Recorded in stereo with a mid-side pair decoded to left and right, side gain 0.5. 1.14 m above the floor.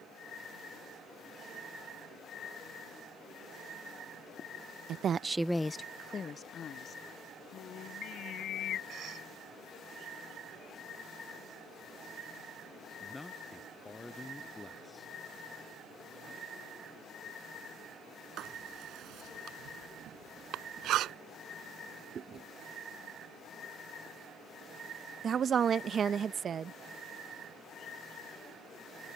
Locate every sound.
4.9 s a woman speaking: 65° right; by 7.0 s 55° left
7.5 s singing: 60° left
8.9 s a cough: 60° right
13.0 s a man speaking: 20° left
18.4 s writing: 65° right
22.1 s chewing: 40° right
25.2 s a woman speaking: 45° right